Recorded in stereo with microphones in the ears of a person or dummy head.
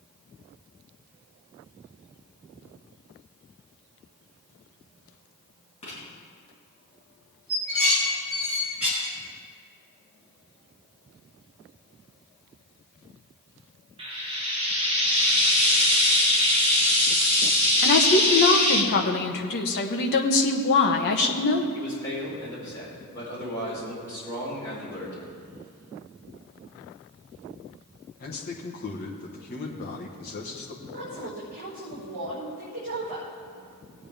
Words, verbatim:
And as we've not been properly introduced, I really don't see why I should know. He was pale and upset, but otherwise looked strong and alert. Hence they concluded that the human body possesses the... Let's hold a council of war and think it over.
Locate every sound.
5.8 s writing: 30° left (ahead or behind), 4.5 m
7.5 s dishes clattering: 5° right (ahead or behind), 5 m
14.0 s frying: 30° right (ahead or behind), 1.2 m
17.8 s a woman speaking: 55° left (ahead or behind), 1.1 m
21.7 s a man speaking: 20° left (ahead or behind), 5 m
28.2 s a man speaking: 50° left (ahead or behind), 1.5 m
30.9 s a woman speaking: 50° right (ahead or behind), 4.5 m